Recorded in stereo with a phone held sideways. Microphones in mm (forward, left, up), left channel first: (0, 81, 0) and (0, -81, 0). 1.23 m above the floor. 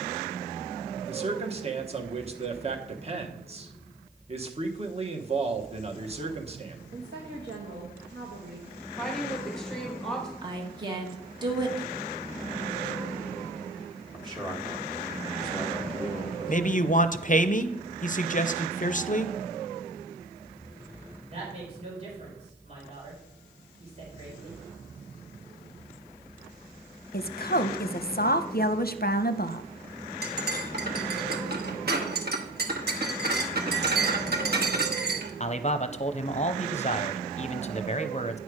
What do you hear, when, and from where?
1.1 s a man speaking: 40° right (ahead or behind), 1.2 m
6.9 s a woman speaking: 75° right (ahead or behind), 1.6 m
9.0 s a woman speaking: 5° left (ahead or behind), 1.3 m
10.4 s a woman speaking: 25° right (ahead or behind), 1.4 m
14.1 s a man speaking: 30° right (ahead or behind), 1.6 m
16.5 s a man speaking: 50° left (ahead or behind), 0.5 m
21.3 s a woman speaking: 35° right (ahead or behind), 4.5 m
27.1 s a woman speaking: 60° left (ahead or behind), 0.5 m
30.2 s cutlery clinking: 65° right (ahead or behind), 1.2 m
35.4 s a man speaking: 40° left (ahead or behind), 0.6 m